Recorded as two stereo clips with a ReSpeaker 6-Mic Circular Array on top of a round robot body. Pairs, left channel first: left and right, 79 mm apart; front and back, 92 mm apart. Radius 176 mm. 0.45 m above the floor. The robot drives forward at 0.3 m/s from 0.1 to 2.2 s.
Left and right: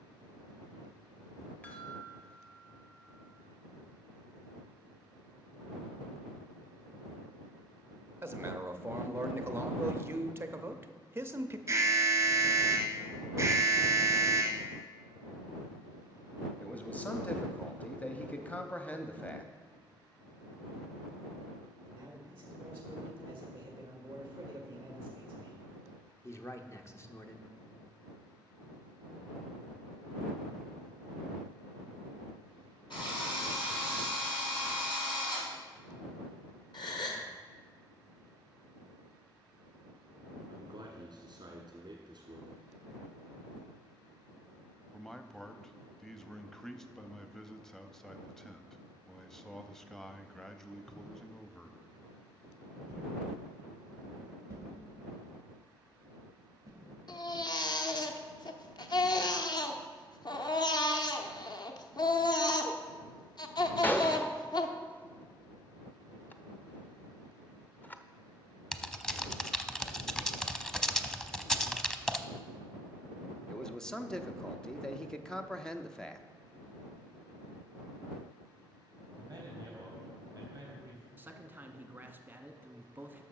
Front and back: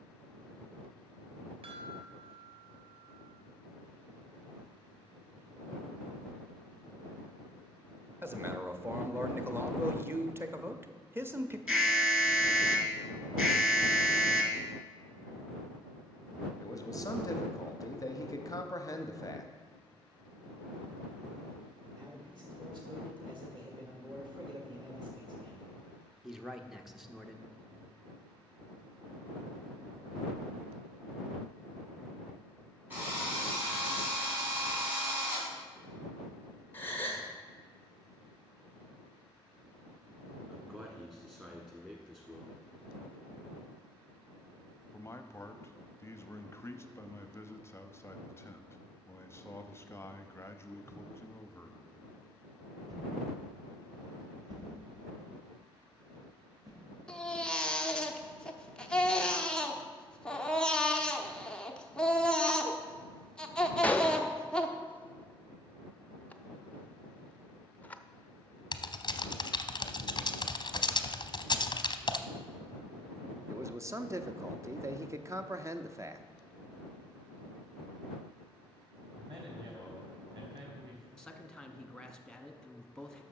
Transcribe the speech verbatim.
As a matter of form, Lord Nicolon, will you take a vote? His impe- It was with some difficulty that he could comprehend the fact. Madam snorted as if they had been on board for the opening of the space station. He's right, Next snorted. For my part, these were increased by my visits outside the tent, when I saw the sky gradually closing over. It was with some difficulty that he could comprehend the fact. The second time he grasped at it, and both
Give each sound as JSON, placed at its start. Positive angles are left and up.
{"t": 1.6, "sound": "a chime", "azimuth_deg": 160, "distance_m": 0.8}
{"t": 8.2, "sound": "a man speaking", "azimuth_deg": -130, "distance_m": 1.0}
{"t": 11.7, "sound": "an alarm", "azimuth_deg": -110, "distance_m": 1.9}
{"t": 16.6, "sound": "a man speaking", "azimuth_deg": 25, "distance_m": 0.9}
{"t": 21.9, "sound": "a man speaking", "azimuth_deg": -150, "distance_m": 1.9}
{"t": 26.2, "sound": "a man speaking", "azimuth_deg": 95, "distance_m": 1.2}
{"t": 32.9, "sound": "a drill", "azimuth_deg": 110, "distance_m": 4.0}
{"t": 36.7, "sound": "a gasp", "azimuth_deg": 70, "distance_m": 1.6}
{"t": 40.5, "sound": "a man speaking", "azimuth_deg": -110, "distance_m": 1.4}
{"t": 44.9, "sound": "a man speaking", "azimuth_deg": 10, "distance_m": 0.9}
{"t": 50.9, "sound": "a whoosh", "azimuth_deg": -140, "distance_m": 2.0}
{"t": 57.1, "sound": "a baby crying", "azimuth_deg": 80, "distance_m": 1.0}
{"t": 63.8, "sound": "a gunshot", "azimuth_deg": 50, "distance_m": 0.8}
{"t": 68.7, "sound": "typing on a keyboard", "azimuth_deg": 10, "distance_m": 0.8}
{"t": 73.5, "sound": "a man speaking", "azimuth_deg": 165, "distance_m": 0.7}
{"t": 79.1, "sound": "a man speaking", "azimuth_deg": -145, "distance_m": 4.0}
{"t": 81.2, "sound": "a man speaking", "azimuth_deg": -70, "distance_m": 1.2}